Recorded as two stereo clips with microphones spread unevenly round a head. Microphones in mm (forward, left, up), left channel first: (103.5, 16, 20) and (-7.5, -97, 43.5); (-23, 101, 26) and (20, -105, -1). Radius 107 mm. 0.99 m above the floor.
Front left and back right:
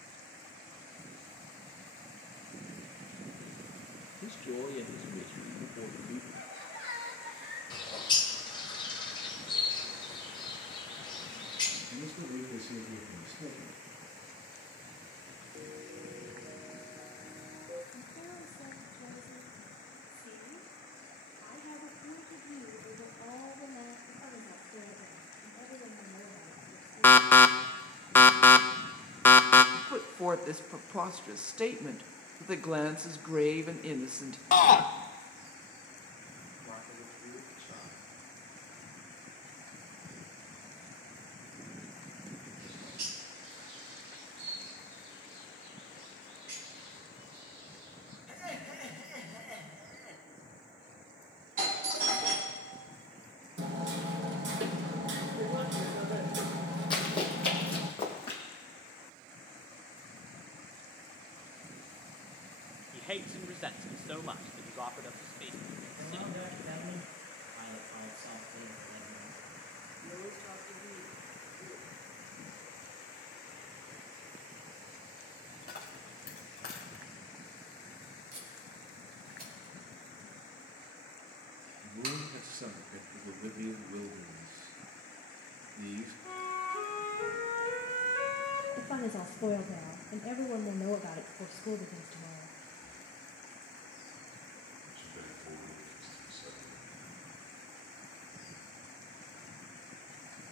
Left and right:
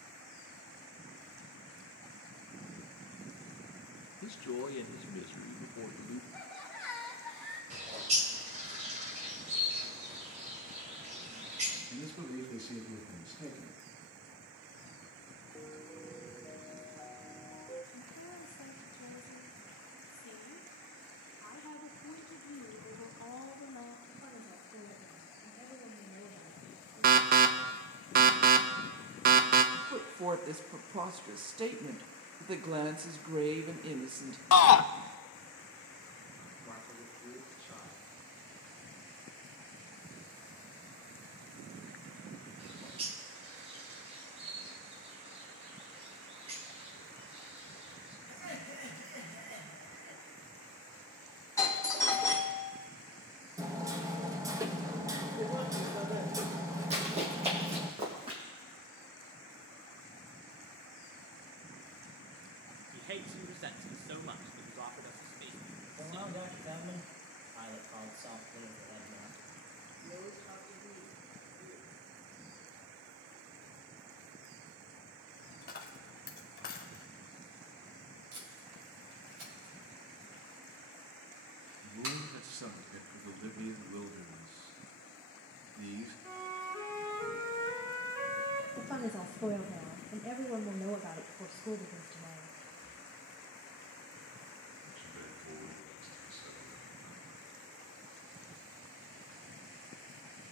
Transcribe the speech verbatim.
His joy and his misery before the people. And that's what we really see here from the statement. Put forth this preposterous statement with a glance as grave and innocent. Oh! Hates and resents us so much that he's offered us a space. Well, now that Kevin, I would call it South Korea for that man. You always talk to me. The moon had sunk into the Libyan wilderness. These. The fun is all spoiled now, and everyone will know about it before school begins tomorrow.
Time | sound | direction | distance
4.2 | a man speaking | 95° left | 0.8 m
6.3 | laughter | 170° right | 1.9 m
7.7 | a bird | 20° right | 1.9 m
11.9 | a man speaking | 145° right | 4 m
15.6 | a piano | 175° left | 0.9 m
17.9 | a woman speaking | 90° left | 1.6 m
24.1 | a woman speaking | 15° right | 2.5 m
27.0 | an alarm | 30° right | 0.7 m
29.7 | a woman speaking | 45° right | 0.7 m
34.5 | a shout | 80° left | 0.5 m
36.6 | a man speaking | 15° left | 3.5 m
42.6 | a bird | 145° right | 1.8 m
48.3 | laughter | 45° right | 3 m
51.6 | a doorbell | straight behind | 1.9 m
53.6 | hammering | 150° right | 1.0 m
56.9 | running footsteps | 15° right | 2.5 m
62.9 | a man speaking | 45° right | 0.6 m
66.0 | a man speaking | 140° right | 4 m
70.0 | a woman speaking | 30° right | 1.6 m
75.6 | a dropped coin | 90° left | 0.9 m
78.3 | tape being pulled | 110° right | 3.5 m
81.8 | a man speaking | 100° right | 0.9 m
86.2 | a flute | 5° right | 3 m
88.8 | a woman speaking | 5° left | 0.9 m
92.6 | whispering | 100° right | 3 m
95.0 | a man speaking | 80° right | 6 m